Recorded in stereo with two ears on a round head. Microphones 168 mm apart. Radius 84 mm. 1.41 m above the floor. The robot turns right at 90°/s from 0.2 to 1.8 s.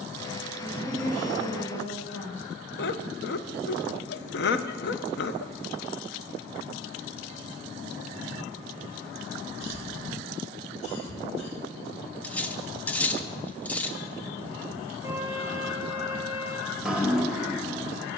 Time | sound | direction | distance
0.6 | a woman speaking | 35° right | 2 m
2.8 | laughter | 60° left (ahead or behind) | 0.8 m
9.6 | a cough | 65° left (ahead or behind) | 3.5 m
12.2 | cutlery clinking | 10° left (ahead or behind) | 0.5 m
15.0 | a flute | 10° right (ahead or behind) | 2 m
16.7 | dripping | 5° right (ahead or behind) | 1.1 m